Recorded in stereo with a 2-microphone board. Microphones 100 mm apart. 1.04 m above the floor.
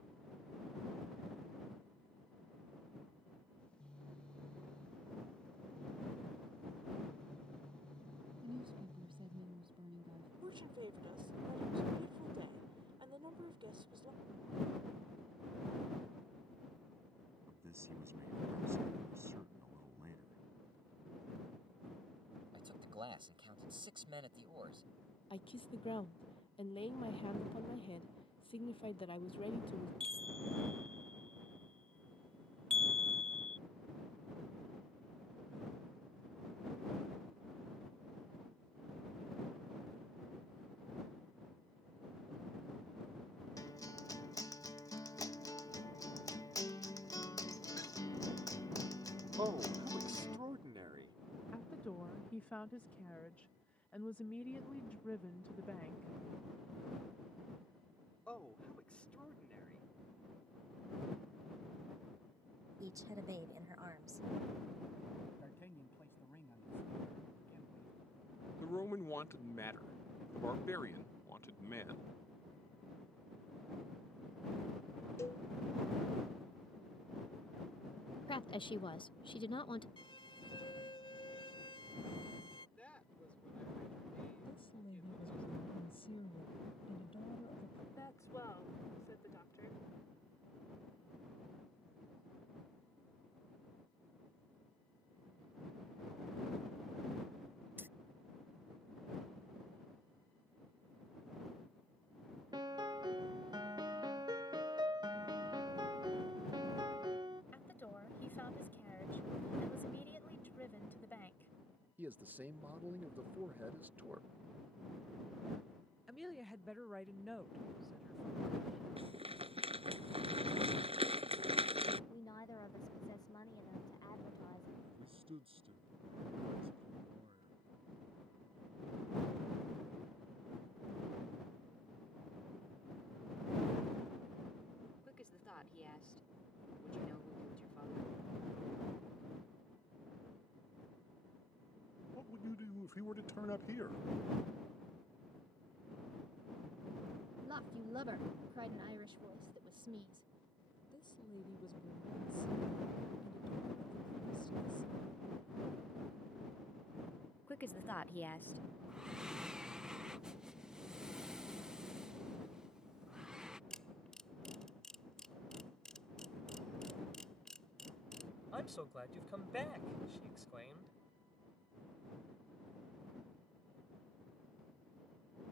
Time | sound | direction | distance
3.6 | a phone buzzing | 10° left (ahead or behind) | ?
8.4 | a woman speaking | 55° right (ahead or behind) | ?
10.4 | a woman speaking | 55° right (ahead or behind) | ?
17.5 | a man speaking | 25° right (ahead or behind) | ?
22.5 | a man speaking | 55° right (ahead or behind) | ?
25.3 | a woman speaking | 60° left (ahead or behind) | ?
30.0 | a chime | 65° right (ahead or behind) | ?
43.6 | a guitar | 35° left (ahead or behind) | ?
49.4 | a man speaking | 55° right (ahead or behind) | ?
51.5 | a woman speaking | 15° left (ahead or behind) | ?
58.3 | a man speaking | 10° left (ahead or behind) | ?
62.8 | a woman speaking | 35° right (ahead or behind) | ?
65.4 | a man speaking | 20° left (ahead or behind) | ?
68.6 | a man speaking | 25° left (ahead or behind) | ?
75.2 | a cowbell | 25° left (ahead or behind) | ?
78.3 | a woman speaking | 55° left (ahead or behind) | ?
80.0 | a violin | 60° left (ahead or behind) | ?
82.8 | a woman speaking | 15° left (ahead or behind) | ?
84.5 | a woman speaking | 65° left (ahead or behind) | ?
87.9 | a woman speaking | 30° left (ahead or behind) | ?
97.8 | keys jangling | 20° right (ahead or behind) | ?
102.5 | a piano | 45° right (ahead or behind) | ?
107.5 | a woman speaking | 20° left (ahead or behind) | ?
112.0 | a man speaking | 20° right (ahead or behind) | ?
116.1 | a woman speaking | centre (ahead or behind) | ?
119.0 | a rattle | 70° right (ahead or behind) | ?
122.1 | a woman speaking | 40° left (ahead or behind) | ?
124.8 | a man speaking | 65° right (ahead or behind) | ?
135.0 | a woman speaking | 10° left (ahead or behind) | ?
142.2 | a man speaking | 30° left (ahead or behind) | ?
147.4 | a woman speaking | 55° right (ahead or behind) | ?
150.9 | a woman speaking | 50° left (ahead or behind) | ?
157.5 | a woman speaking | 20° left (ahead or behind) | ?
158.9 | breathing | 5° right (ahead or behind) | ?
163.7 | a camera shutter | 5° left (ahead or behind) | ?
168.5 | a man speaking | centre (ahead or behind) | ?